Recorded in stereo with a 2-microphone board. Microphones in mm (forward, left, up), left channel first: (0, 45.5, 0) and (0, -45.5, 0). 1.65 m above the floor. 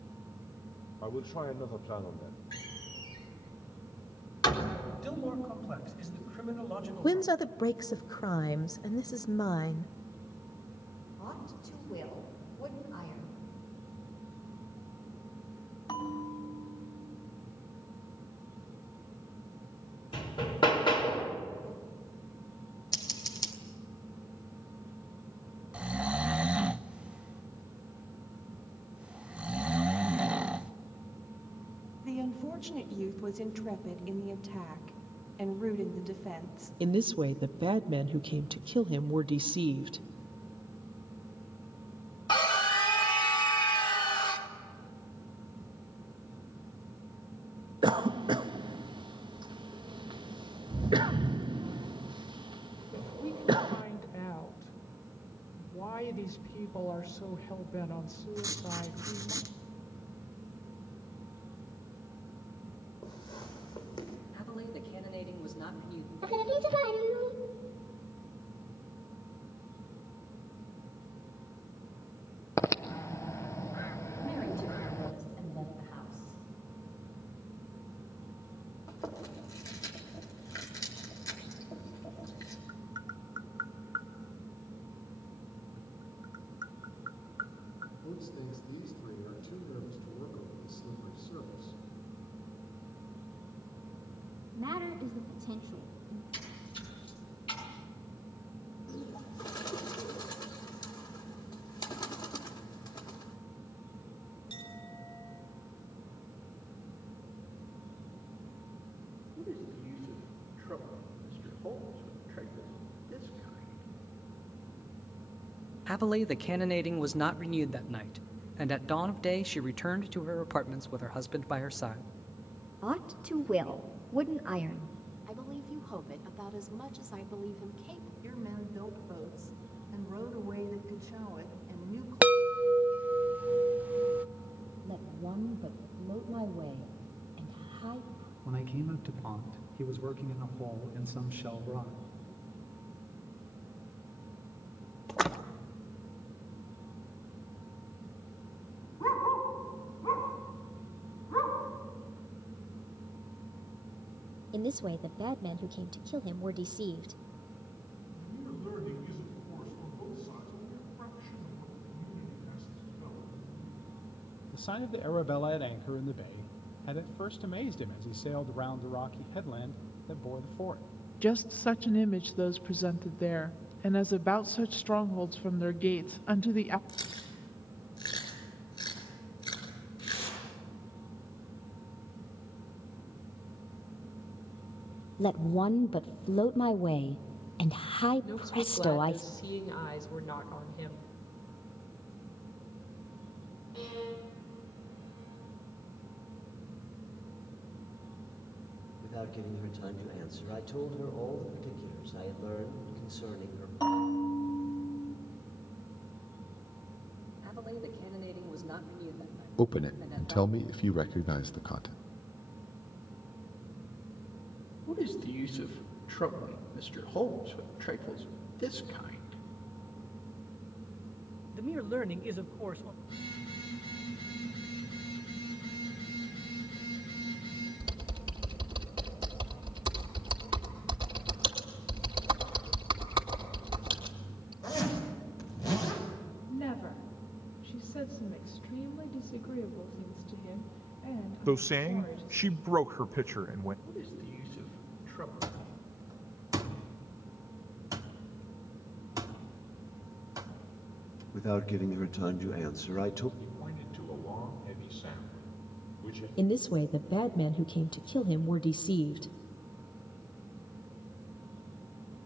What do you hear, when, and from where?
1.0 s a man speaking: 55° left (ahead or behind), 0.9 m
2.5 s a door slam: 50° left (ahead or behind), 3.5 m
5.0 s a man speaking: 5° left (ahead or behind), 8 m
7.0 s a woman speaking: 45° left (ahead or behind), 0.5 m
11.2 s a woman speaking: 50° left (ahead or behind), 5.5 m
15.9 s a bell: 60° left (ahead or behind), 4.5 m
20.1 s hammering: 60° left (ahead or behind), 4 m
22.9 s scissors: 45° left (ahead or behind), 3 m
25.7 s snoring: 10° right (ahead or behind), 0.5 m
32.0 s a woman speaking: centre (ahead or behind), 2.5 m
36.8 s a woman speaking: 70° right (ahead or behind), 0.9 m
42.3 s a scream: 55° left (ahead or behind), 2 m
47.8 s a cough: 60° right (ahead or behind), 0.7 m
52.9 s a woman speaking: 35° left (ahead or behind), 1.5 m
58.4 s writing: 35° right (ahead or behind), 0.9 m
63.0 s footsteps: 55° left (ahead or behind), 4 m; by 64.2 s 65° left (ahead or behind), 5 m
64.3 s a man speaking: 55° left (ahead or behind), 4 m
66.2 s singing: 70° right (ahead or behind), 1.0 m
72.6 s breathing: 30° left (ahead or behind), 0.6 m
74.1 s a woman speaking: 30° left (ahead or behind), 10 m
78.9 s chewing: 40° left (ahead or behind), 4 m
82.7 s tapping: 50° right (ahead or behind), 0.8 m
88.0 s a man speaking: 65° left (ahead or behind), 6.5 m
94.5 s a woman speaking: 50° right (ahead or behind), 2.5 m
96.3 s a splash: 70° left (ahead or behind), 7.5 m
98.9 s a bird: 50° left (ahead or behind), 2 m
104.5 s a clink: 70° left (ahead or behind), 9 m
109.4 s a man speaking: 10° right (ahead or behind), 4.5 m
115.9 s a man speaking: centre (ahead or behind), 0.7 m
122.8 s a woman speaking: 10° right (ahead or behind), 0.8 m
125.3 s a woman speaking: 10° right (ahead or behind), 1.7 m
128.2 s a woman speaking: 30° right (ahead or behind), 3.5 m
132.2 s a chime: 15° right (ahead or behind), 0.6 m
134.8 s a woman speaking: 75° right (ahead or behind), 1.7 m
138.4 s a man speaking: 20° right (ahead or behind), 1.7 m
145.1 s a splash: 5° left (ahead or behind), 0.9 m
149.0 s a dog barking: 50° left (ahead or behind), 5.5 m
154.5 s a woman speaking: 55° right (ahead or behind), 0.6 m
158.2 s a man speaking: 65° left (ahead or behind), 10 m
164.5 s a man speaking: 75° left (ahead or behind), 0.6 m
171.2 s a woman speaking: 15° left (ahead or behind), 0.6 m
176.9 s chewing: 60° left (ahead or behind), 5 m
180.0 s a whoosh: 80° left, 8.5 m
185.2 s a woman speaking: 80° left, 0.6 m
188.2 s a woman speaking: 45° left (ahead or behind), 2.0 m
193.7 s a violin: 55° left (ahead or behind), 7 m
199.0 s a man speaking: 50° left (ahead or behind), 5 m
203.8 s a bell: 45° left (ahead or behind), 9.5 m
207.4 s a man speaking: 35° right (ahead or behind), 3 m
209.6 s a man speaking: 60° left (ahead or behind), 0.6 m
214.9 s a man speaking: 75° left (ahead or behind), 2.5 m
221.5 s a man speaking: 20° right (ahead or behind), 0.8 m
223.0 s a phone buzzing: 75° left (ahead or behind), 10 m
227.8 s typing on a keyboard: 65° right (ahead or behind), 2.5 m
234.6 s a zipper: 45° left (ahead or behind), 7 m
236.5 s a woman speaking: 90° left, 3 m
241.5 s a man speaking: 30° right (ahead or behind), 0.5 m
243.8 s a man speaking: 15° left (ahead or behind), 5 m
245.4 s an alarm clock: 40° right (ahead or behind), 1.7 m
251.3 s a man speaking: 35° left (ahead or behind), 1.6 m
253.4 s a man speaking: 65° left (ahead or behind), 5.5 m
256.4 s a woman speaking: 60° left (ahead or behind), 0.8 m